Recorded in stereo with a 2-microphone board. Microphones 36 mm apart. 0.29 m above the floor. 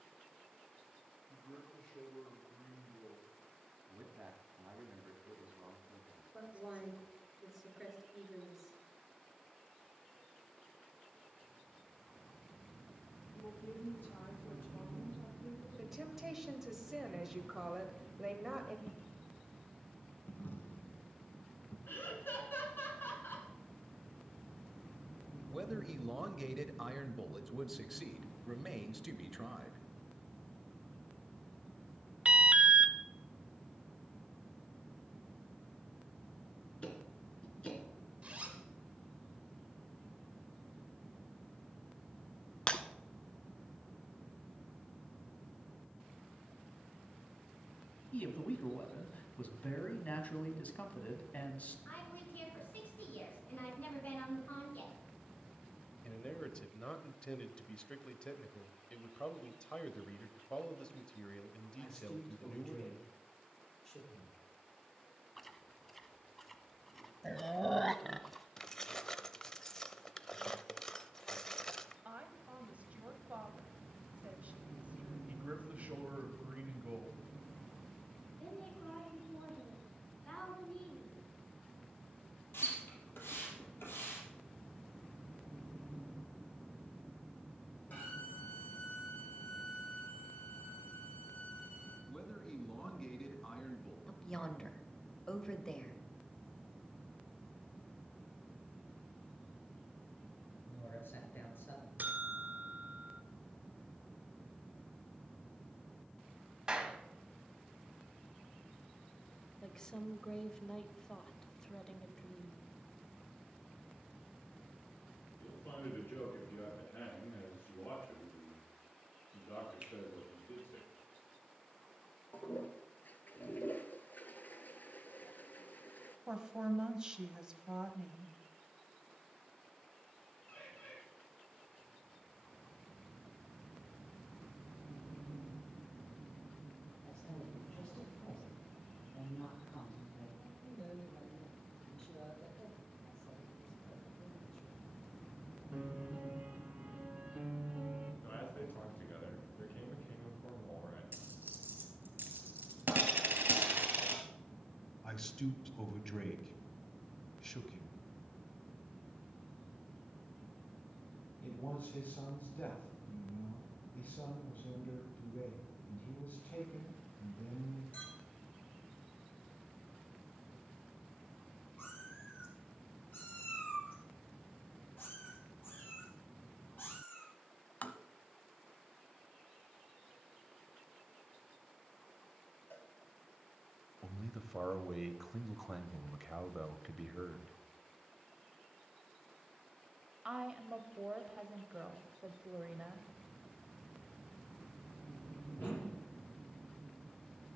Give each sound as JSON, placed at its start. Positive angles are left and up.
{"t": 1.3, "sound": "a man speaking", "side_deg": 25, "distance_m": 5.0}
{"t": 3.9, "sound": "a man speaking", "side_deg": -40, "distance_m": 2.5}
{"t": 6.3, "sound": "a woman speaking", "side_deg": -5, "distance_m": 3.5}
{"t": 13.3, "sound": "a woman speaking", "side_deg": 50, "distance_m": 7.5}
{"t": 15.8, "sound": "a woman speaking", "side_deg": -10, "distance_m": 1.3}
{"t": 18.9, "sound": "a dropped coin", "side_deg": 70, "distance_m": 1.5}
{"t": 21.9, "sound": "laughter", "side_deg": 70, "distance_m": 3.5}
{"t": 25.5, "sound": "a man speaking", "side_deg": -5, "distance_m": 1.0}
{"t": 32.2, "sound": "an alarm", "side_deg": -30, "distance_m": 0.8}
{"t": 36.8, "sound": "ticking", "side_deg": 30, "distance_m": 3.0}
{"t": 38.2, "sound": "a zipper", "side_deg": -35, "distance_m": 3.0}
{"t": 42.7, "sound": "breaking glass", "side_deg": 30, "distance_m": 0.9}
{"t": 48.1, "sound": "a man speaking", "side_deg": 45, "distance_m": 1.7}
{"t": 51.9, "sound": "a woman speaking", "side_deg": 50, "distance_m": 3.5}
{"t": 56.0, "sound": "a man speaking", "side_deg": 25, "distance_m": 0.9}
{"t": 61.8, "sound": "a man speaking", "side_deg": 20, "distance_m": 6.0}
{"t": 65.4, "sound": "chewing", "side_deg": 5, "distance_m": 0.6}
{"t": 68.6, "sound": "keys jangling", "side_deg": 15, "distance_m": 0.6}
{"t": 72.0, "sound": "a woman speaking", "side_deg": -45, "distance_m": 1.4}
{"t": 75.3, "sound": "a man speaking", "side_deg": -40, "distance_m": 1.3}
{"t": 78.4, "sound": "a woman speaking", "side_deg": 20, "distance_m": 4.5}
{"t": 82.5, "sound": "a splash", "side_deg": 85, "distance_m": 4.5}
{"t": 87.9, "sound": "a violin", "side_deg": 50, "distance_m": 7.5}
{"t": 92.1, "sound": "a man speaking", "side_deg": 20, "distance_m": 2.5}
{"t": 94.1, "sound": "a woman speaking", "side_deg": 15, "distance_m": 1.1}
{"t": 100.6, "sound": "a man speaking", "side_deg": 75, "distance_m": 4.0}
{"t": 102.0, "sound": "a buzzer", "side_deg": -55, "distance_m": 1.8}
{"t": 106.7, "sound": "a clap", "side_deg": -25, "distance_m": 1.6}
{"t": 109.6, "sound": "a woman speaking", "side_deg": 20, "distance_m": 0.9}
{"t": 115.4, "sound": "a man speaking", "side_deg": 65, "distance_m": 4.5}
{"t": 119.8, "sound": "a finger snap", "side_deg": -30, "distance_m": 2.0}
{"t": 122.3, "sound": "a toilet flushing", "side_deg": 55, "distance_m": 0.9}
{"t": 126.3, "sound": "a woman speaking", "side_deg": -25, "distance_m": 1.4}
{"t": 130.5, "sound": "a bird", "side_deg": 45, "distance_m": 7.0}
{"t": 137.0, "sound": "a woman speaking", "side_deg": 25, "distance_m": 6.0}
{"t": 140.4, "sound": "a man speaking", "side_deg": 20, "distance_m": 7.0}
{"t": 145.7, "sound": "a piano", "side_deg": -30, "distance_m": 1.8}
{"t": 148.2, "sound": "a man speaking", "side_deg": 55, "distance_m": 3.5}
{"t": 151.1, "sound": "a dropped coin", "side_deg": -70, "distance_m": 2.0}
{"t": 155.0, "sound": "a man speaking", "side_deg": 15, "distance_m": 1.3}
{"t": 161.4, "sound": "a man speaking", "side_deg": 50, "distance_m": 1.7}
{"t": 167.9, "sound": "a clink", "side_deg": 40, "distance_m": 8.0}
{"t": 171.8, "sound": "a cat meowing", "side_deg": 45, "distance_m": 5.5}
{"t": 177.8, "sound": "tapping", "side_deg": 45, "distance_m": 0.8}
{"t": 182.7, "sound": "a cowbell", "side_deg": 65, "distance_m": 2.5}
{"t": 184.0, "sound": "a man speaking", "side_deg": -5, "distance_m": 1.0}
{"t": 190.2, "sound": "a woman speaking", "side_deg": -25, "distance_m": 1.3}
{"t": 195.6, "sound": "a whoosh", "side_deg": 60, "distance_m": 6.5}